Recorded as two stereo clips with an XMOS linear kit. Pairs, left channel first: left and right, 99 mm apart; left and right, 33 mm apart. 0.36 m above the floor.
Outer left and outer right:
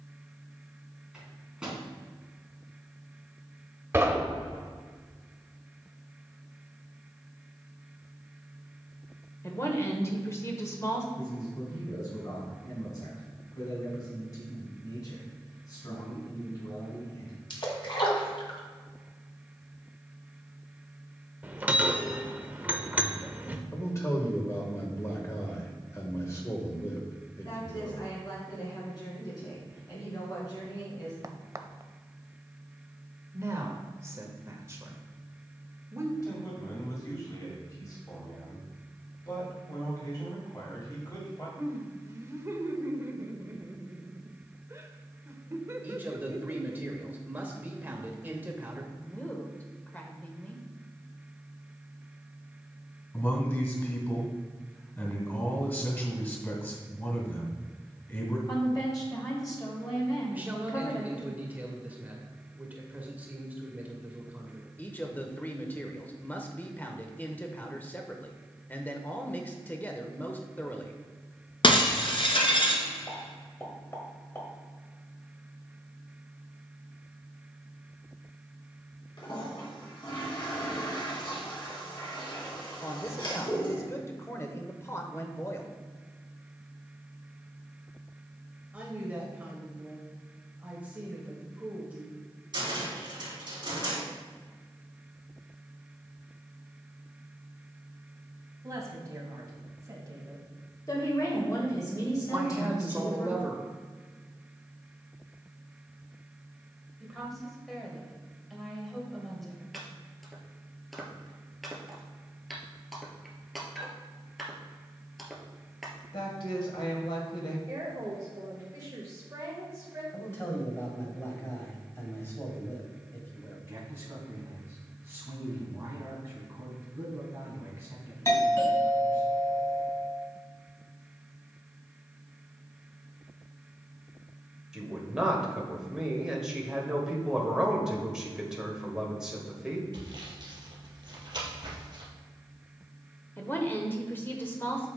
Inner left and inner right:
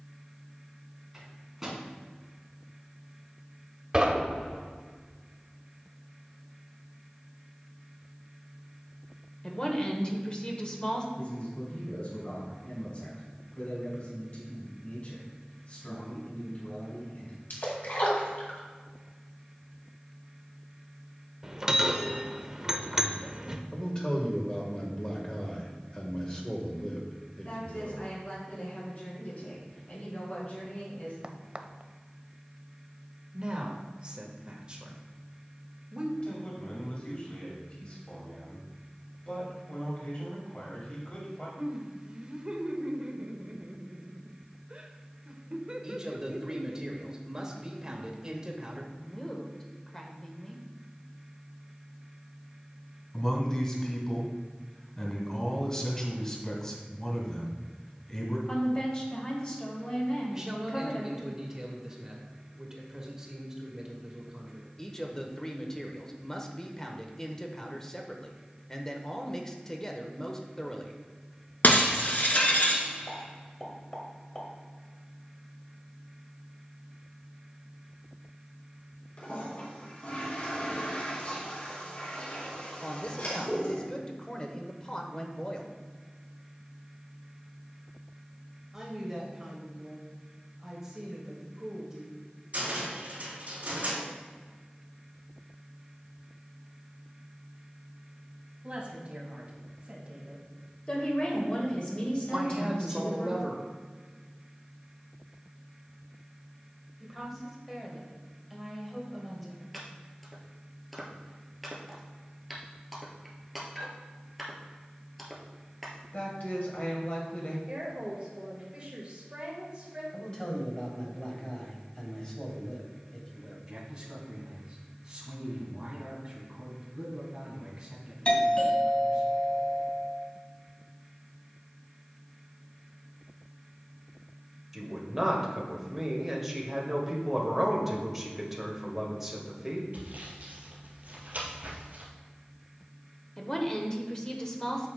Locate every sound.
1.1 s a microwave: 10° right (ahead or behind), 3 m
3.9 s knocking: 25° right (ahead or behind), 0.9 m
9.4 s a woman speaking: 30° left (ahead or behind), 1.1 m
11.2 s a man speaking: 40° left (ahead or behind), 3 m
17.5 s a splash: 55° left (ahead or behind), 2.0 m
21.4 s a bell: 15° right (ahead or behind), 0.6 m
23.7 s a man speaking: 30° left (ahead or behind), 1.4 m
27.4 s a woman speaking: 45° left (ahead or behind), 3.5 m
31.2 s a crack: 30° right (ahead or behind), 0.6 m
33.3 s a woman speaking: 30° right (ahead or behind), 1.3 m
36.2 s a man speaking: 35° left (ahead or behind), 2 m
41.6 s laughter: 25° right (ahead or behind), 0.9 m
45.8 s a man speaking: 20° right (ahead or behind), 0.9 m
48.9 s a woman speaking: 15° left (ahead or behind), 1.1 m
53.1 s a man speaking: 20° left (ahead or behind), 2 m
58.5 s a woman speaking: 35° left (ahead or behind), 1.9 m
60.3 s a man speaking: 15° right (ahead or behind), 1.5 m
64.8 s a man speaking: 20° left (ahead or behind), 0.8 m
71.6 s breaking glass: 60° left (ahead or behind), 1.2 m
73.1 s a pop: 25° left (ahead or behind), 1.6 m
79.2 s a toilet flushing: 50° left (ahead or behind), 3 m
82.8 s a man speaking: 30° left (ahead or behind), 0.9 m
88.7 s a woman speaking: 15° right (ahead or behind), 1.8 m
92.5 s a cupboard door: 45° right (ahead or behind), 3.5 m
98.6 s a woman speaking: 35° right (ahead or behind), 2 m
100.9 s a woman speaking: 35° left (ahead or behind), 1.7 m
102.3 s a woman speaking: 15° right (ahead or behind), 1.1 m
107.0 s a woman speaking: centre (ahead or behind), 2 m
109.7 s chopping: centre (ahead or behind), 1.8 m
116.1 s a woman speaking: 50° left (ahead or behind), 2 m
117.7 s a woman speaking: 35° right (ahead or behind), 1.4 m
120.1 s a man speaking: 25° left (ahead or behind), 2 m
123.7 s a man speaking: 25° right (ahead or behind), 2.5 m
128.2 s a doorbell: 35° left (ahead or behind), 3 m
134.7 s a man speaking: 5° right (ahead or behind), 1.5 m
139.9 s sawing: 45° right (ahead or behind), 2.5 m
143.4 s a woman speaking: 20° left (ahead or behind), 1.1 m